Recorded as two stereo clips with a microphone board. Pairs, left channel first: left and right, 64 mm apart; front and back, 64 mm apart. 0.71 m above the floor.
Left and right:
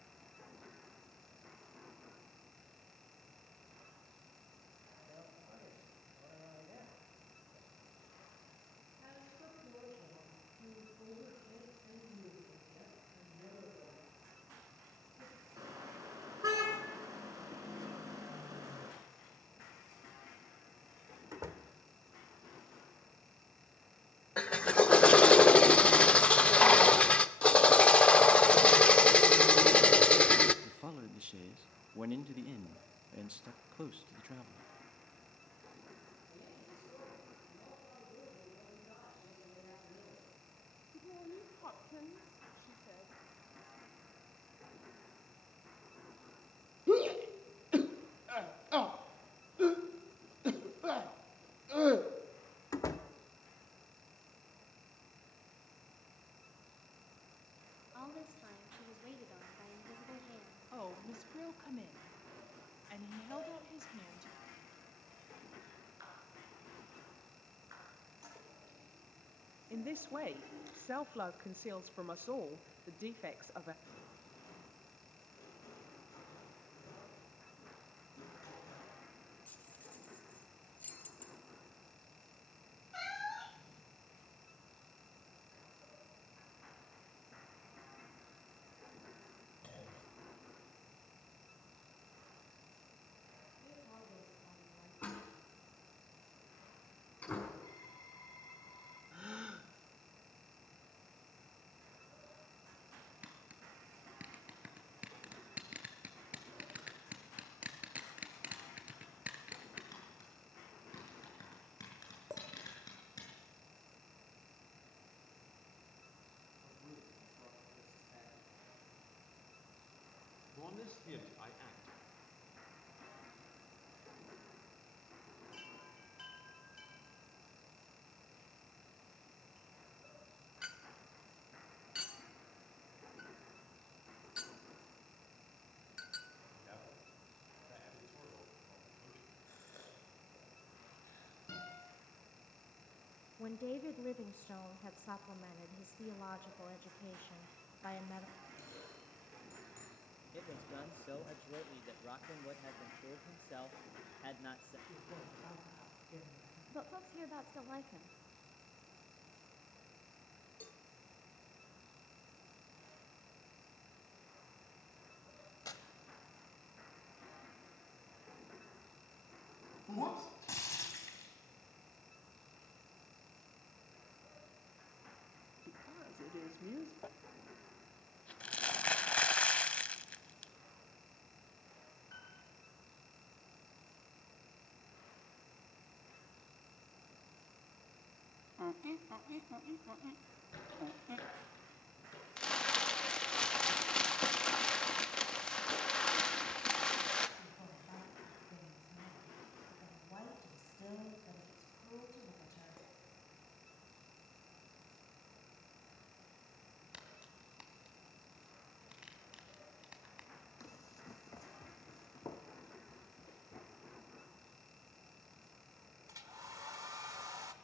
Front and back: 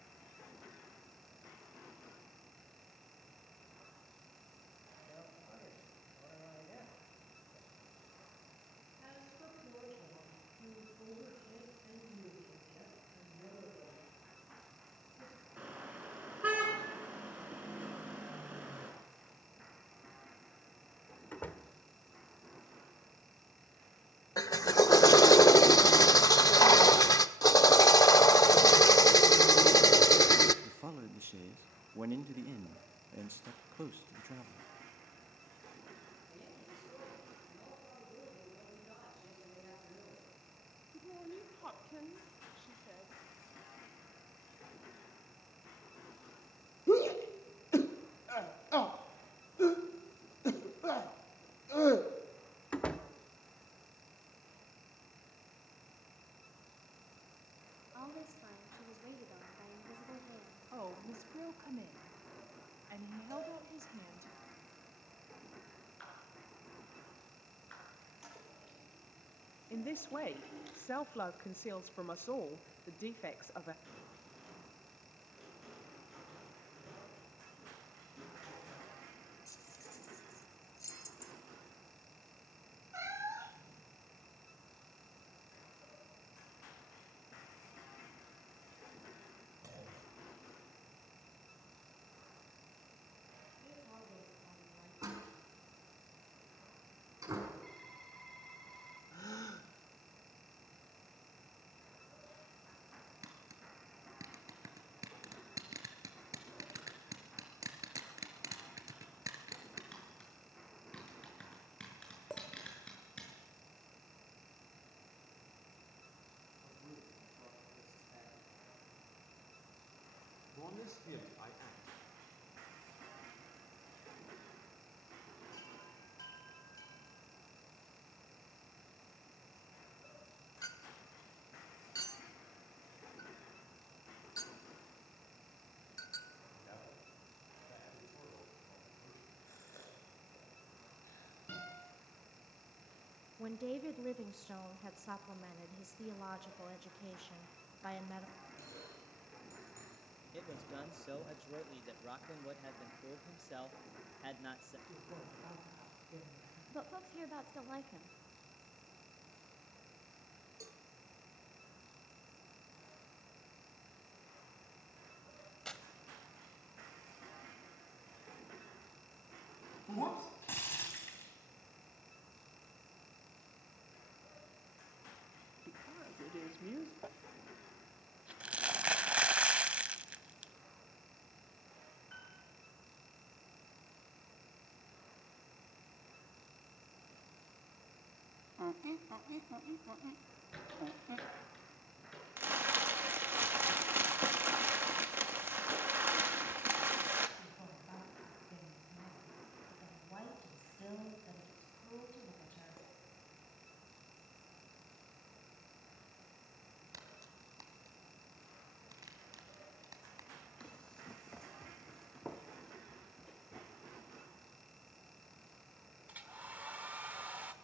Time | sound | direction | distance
5.0 | a man speaking | 70° right | 4 m
9.0 | a woman speaking | 100° right | 6 m
15.6 | a car horn | 115° right | 4 m
21.3 | a door slam | 60° right | 1.2 m
24.4 | a drill | 20° left | 0.6 m
30.6 | a man speaking | 150° right | 0.9 m
36.3 | a woman speaking | 85° left | 9.5 m
40.9 | a woman speaking | 85° left | 1.6 m
46.9 | a shout | 25° right | 1.2 m
52.7 | a door slam | 75° left | 0.9 m
57.9 | a woman speaking | 160° right | 2 m
60.7 | a woman speaking | 165° right | 1.4 m
63.3 | a cowbell | 150° left | 6 m
66.0 | a clap | 65° right | 9.5 m
68.2 | a toilet flushing | 95° right | 8 m
69.7 | a man speaking | 45° right | 0.7 m
73.8 | a rattle | 95° left | 9.5 m
79.5 | keys jangling | 25° left | 1.3 m
82.9 | a cat meowing | 175° left | 0.6 m
89.6 | a clunk | 155° left | 1.7 m
93.6 | a woman speaking | 125° left | 6 m
95.0 | a door slam | 155° left | 5.5 m
97.6 | typing on a keyboard | 85° left | 3 m
99.1 | a gasp | 15° right | 1.2 m
103.2 | tapping | 155° right | 2 m
109.9 | tapping | 75° left | 6.5 m
112.3 | a clink | 80° right | 2 m
116.6 | a man speaking | 140° right | 4.5 m
120.5 | a man speaking | 25° left | 2 m
125.5 | a chime | 10° right | 3 m
130.6 | a clink | 15° right | 0.8 m
136.4 | a man speaking | 15° right | 5.5 m
139.5 | a gasp | 45° left | 5 m
141.5 | a guitar | 55° left | 8.5 m
143.4 | a woman speaking | 95° left | 0.8 m
148.4 | a bell | 45° left | 9 m
150.3 | a man speaking | 105° left | 0.6 m
154.9 | a woman speaking | 150° left | 2.5 m
156.7 | a woman speaking | 120° right | 1.3 m
160.6 | a cowbell | 150° left | 1.0 m
165.7 | tearing paper | 80° left | 1.3 m
169.9 | breaking glass | 55° left | 3 m
175.7 | a woman speaking | 120° right | 1.4 m
177.0 | crumpling | 135° left | 0.6 m
182.1 | a piano | 65° left | 8 m
188.6 | a squeak | 140° right | 0.6 m
190.5 | a squeak | 85° left | 7.5 m
192.4 | crumpling | 160° left | 1.1 m
197.4 | a woman speaking | 65° left | 4 m
202.8 | a clink | 15° right | 3.5 m
206.9 | a crack | 160° right | 2.5 m
210.6 | running footsteps | 75° left | 1.6 m
216.1 | a hair dryer | 115° right | 1.1 m